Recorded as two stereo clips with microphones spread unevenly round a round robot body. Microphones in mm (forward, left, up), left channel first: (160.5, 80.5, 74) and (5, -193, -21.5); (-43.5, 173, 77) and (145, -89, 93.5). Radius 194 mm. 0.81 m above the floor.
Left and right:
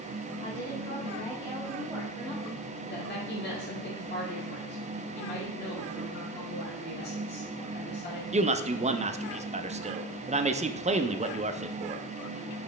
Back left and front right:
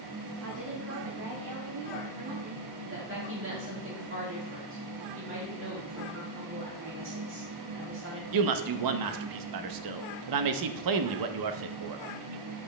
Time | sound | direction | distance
0.4 | a woman speaking | 20° right | 2.0 m
2.9 | a woman speaking | 5° right | 2.5 m
8.3 | a man speaking | 60° right | 0.8 m